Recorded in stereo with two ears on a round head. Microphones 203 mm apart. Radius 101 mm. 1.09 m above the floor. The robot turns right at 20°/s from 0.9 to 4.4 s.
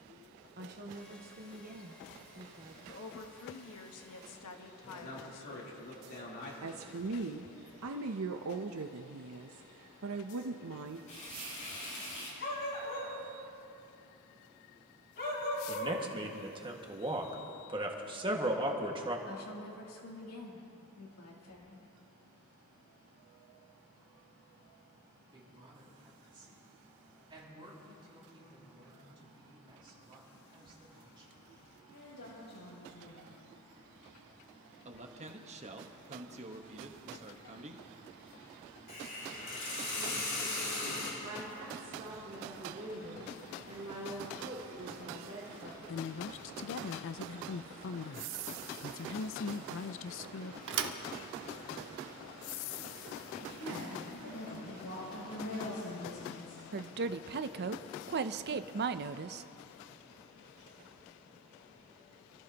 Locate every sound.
0.6 s a woman speaking: 75° right, 1.0 m; by 2.8 s 35° right, 1.0 m
2.9 s a woman speaking: 50° left, 1.3 m; by 5.8 s 80° left, 1.3 m
4.8 s a man speaking: 50° left (ahead or behind), 3.5 m
6.6 s a woman speaking: 65° right (ahead or behind), 0.6 m
11.1 s frying: 35° left (ahead or behind), 4.5 m
12.4 s a dog barking: 50° left (ahead or behind), 3 m
15.7 s a man speaking: 20° right (ahead or behind), 1.7 m
19.3 s a woman speaking: 75° left (ahead or behind), 3 m
25.3 s a woman speaking: 25° right (ahead or behind), 4.5 m
31.9 s a woman speaking: 85° left, 6 m
34.9 s a man speaking: 30° right (ahead or behind), 1.2 m
38.9 s a hiss: 45° left (ahead or behind), 6 m
41.2 s a woman speaking: 45° right (ahead or behind), 3 m
45.9 s a woman speaking: 60° left (ahead or behind), 0.5 m
50.7 s a thud: 55° right (ahead or behind), 0.9 m
53.4 s a woman speaking: 80° left, 6.5 m
56.7 s a woman speaking: 45° right (ahead or behind), 0.5 m